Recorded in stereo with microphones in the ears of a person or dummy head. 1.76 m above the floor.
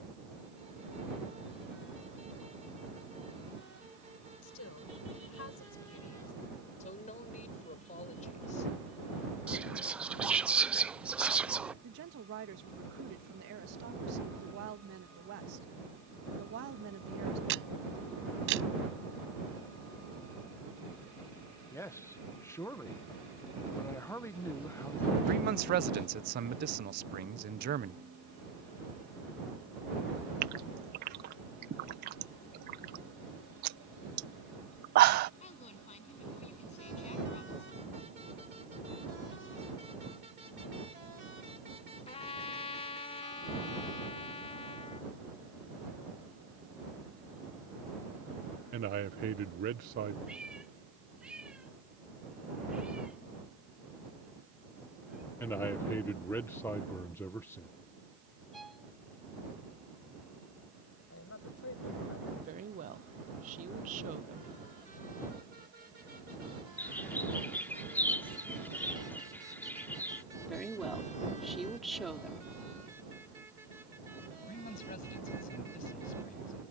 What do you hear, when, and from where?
4.4 s a woman speaking: 80° left
6.8 s a woman speaking: 35° left (ahead or behind)
9.5 s whispering: 5° right (ahead or behind)
11.8 s a woman speaking: 70° right (ahead or behind)
17.5 s a camera shutter: 70° right (ahead or behind)
21.7 s a man speaking: 15° left (ahead or behind)
25.3 s a man speaking: 50° right (ahead or behind)
30.4 s a gasp: 55° right (ahead or behind)
35.4 s a woman speaking: 35° left (ahead or behind)
42.1 s a trumpet: 30° left (ahead or behind)
48.7 s a man speaking: 45° right (ahead or behind)
50.3 s a cat meowing: 10° right (ahead or behind)
55.4 s a man speaking: 10° left (ahead or behind)
58.5 s a violin: centre (ahead or behind)
61.1 s a man speaking: 75° left (ahead or behind)
62.4 s a woman speaking: 45° right (ahead or behind)
66.8 s a bird: 5° left (ahead or behind)
70.5 s a woman speaking: 5° right (ahead or behind)
74.5 s a man speaking: 45° left (ahead or behind)